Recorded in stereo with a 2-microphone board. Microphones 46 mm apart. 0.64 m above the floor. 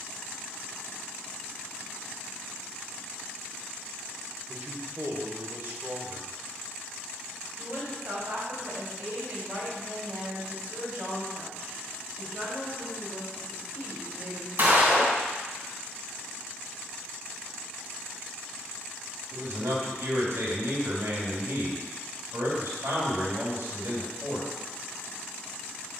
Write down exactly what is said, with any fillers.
Would you pull a little stronger? Duas South Africa engaged in right-hand man to Sir John Touch. The general who was to succeed maybe. It was enough to irritate a meager man in need, for it was foundering almost within the fort.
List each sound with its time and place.
4.5 s a man speaking: 60° right (ahead or behind), 1.9 m
7.6 s a woman speaking: 50° right (ahead or behind), 4.5 m
14.6 s a gunshot: 50° right (ahead or behind), 4 m
19.3 s a man speaking: 75° right (ahead or behind), 3.5 m